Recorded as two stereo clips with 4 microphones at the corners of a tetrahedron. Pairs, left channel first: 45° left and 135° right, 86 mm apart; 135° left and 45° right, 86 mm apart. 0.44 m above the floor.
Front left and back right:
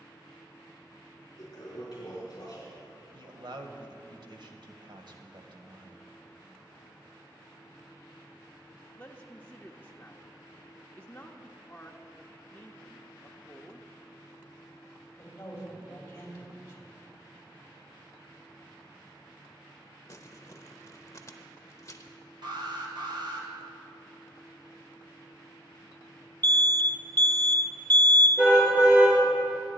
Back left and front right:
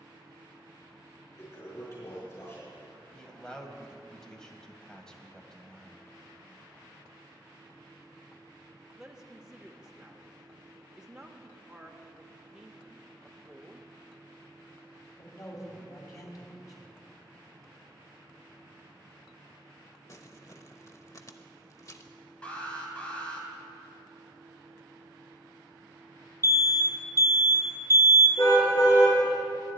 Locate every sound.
1.4 s a toilet flushing: 85° left, 6 m
3.1 s a man speaking: 145° right, 1.8 m
9.0 s a man speaking: 20° left, 0.8 m
15.2 s a man speaking: 95° left, 3 m
20.1 s crumpling: 95° left, 0.9 m
22.4 s an alarm: 150° right, 2.5 m
26.4 s an alarm: 5° right, 0.8 m
28.4 s a car horn: 150° left, 5.5 m